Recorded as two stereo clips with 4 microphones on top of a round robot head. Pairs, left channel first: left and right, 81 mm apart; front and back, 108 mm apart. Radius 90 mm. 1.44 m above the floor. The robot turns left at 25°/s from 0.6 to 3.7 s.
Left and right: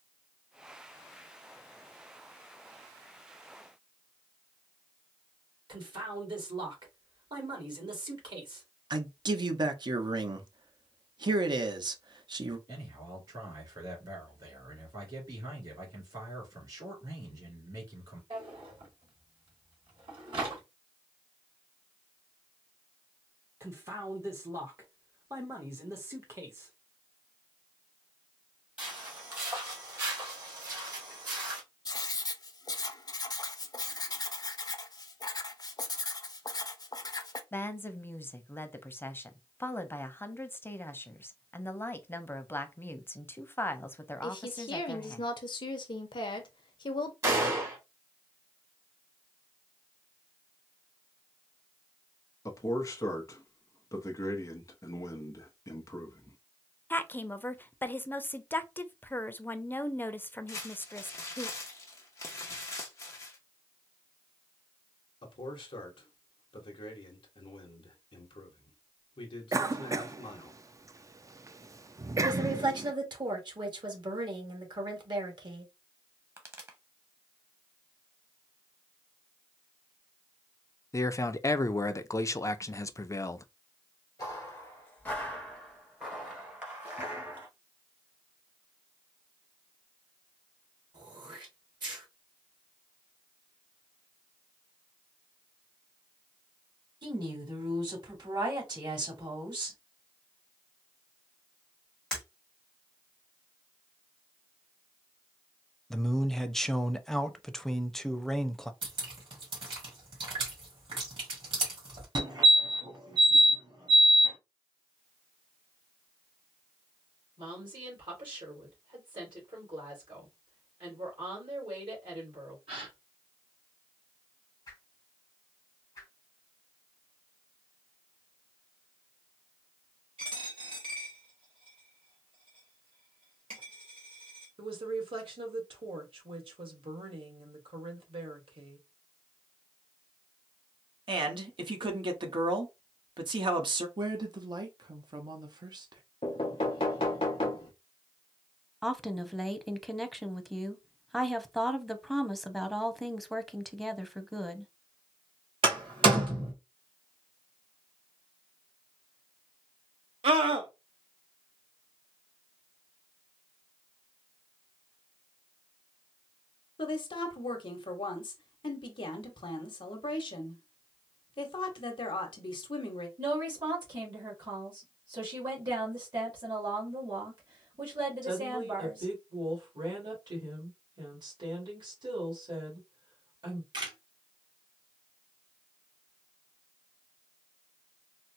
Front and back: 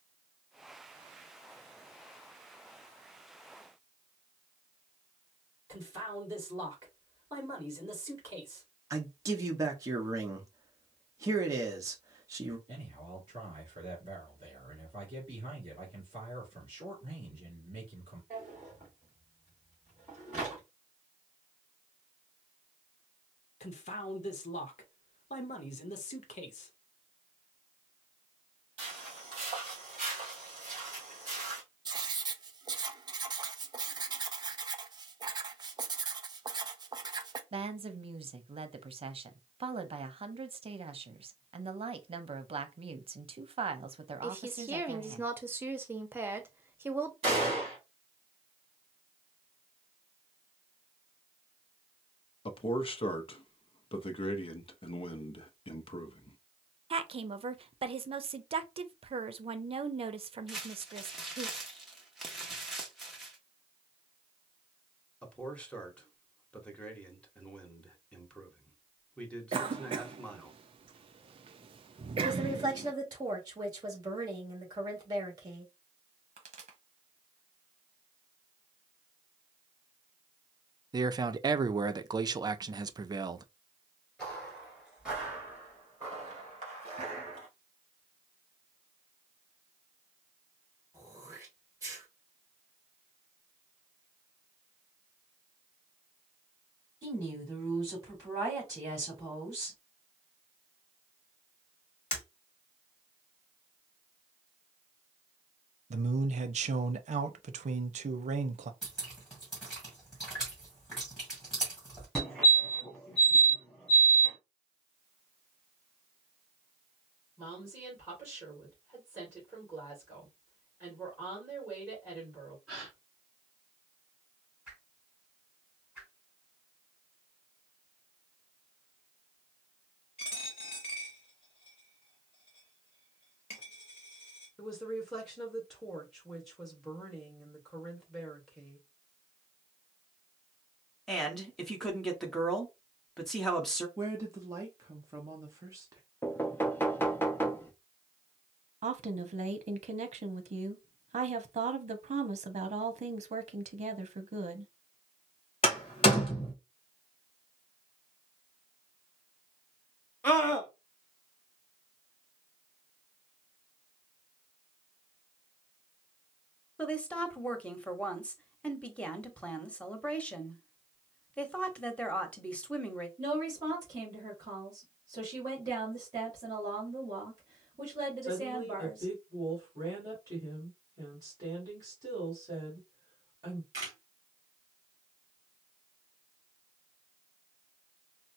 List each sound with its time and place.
5.7 s a man speaking: 115° right, 2 m
8.9 s a man speaking: 115° right, 0.8 m
12.7 s a man speaking: 130° right, 2.5 m
18.3 s a drawer: 95° right, 2.5 m
23.6 s a man speaking: 25° right, 0.7 m
28.8 s footsteps: 150° right, 1.6 m; by 31.6 s 110° right, 2.5 m
31.9 s writing: 130° left, 0.6 m
37.5 s a woman speaking: 150° left, 0.7 m
44.2 s a woman speaking: 110° left, 0.7 m
47.2 s a gunshot: 135° right, 1.8 m
52.5 s a man speaking: 35° left, 0.6 m
56.9 s a woman speaking: 155° left, 0.6 m
60.5 s crumpling: 95° left, 0.7 m
65.2 s a man speaking: 80° left, 0.9 m
69.5 s a cough: 140° right, 0.5 m
72.2 s a woman speaking: 120° right, 1.5 m
76.4 s a pop: 145° right, 1.1 m
80.9 s a man speaking: 135° left, 0.5 m
84.2 s footsteps: 75° left, 1.6 m; by 87.5 s 130° right, 2 m
90.9 s throat clearing: 110° right, 2.5 m
97.0 s a woman speaking: 115° right, 3 m
102.1 s breaking glass: straight ahead, 1.4 m
105.9 s a man speaking: 175° left, 0.7 m
108.8 s dripping: 90° right, 2 m
112.2 s a fire alarm: 85° right, 1.9 m
117.4 s a woman speaking: 105° right, 2.5 m
122.7 s a gasp: 90° right, 2.5 m
124.7 s a whoosh: 100° left, 1.5 m
130.2 s a dropped coin: 50° right, 1.1 m
134.6 s a woman speaking: 85° right, 1.3 m
141.1 s a man speaking: 85° right, 1.0 m
144.0 s a woman speaking: 115° right, 0.8 m
146.2 s knocking: 70° left, 0.6 m
148.8 s a woman speaking: straight behind, 0.8 m
155.6 s a door slam: 50° right, 1.0 m
160.2 s a scream: 80° right, 0.8 m
166.8 s a woman speaking: 80° left, 1.0 m
173.2 s a woman speaking: 115° right, 2 m
178.2 s a woman speaking: 115° right, 1.9 m
183.7 s a camera shutter: 115° right, 1.5 m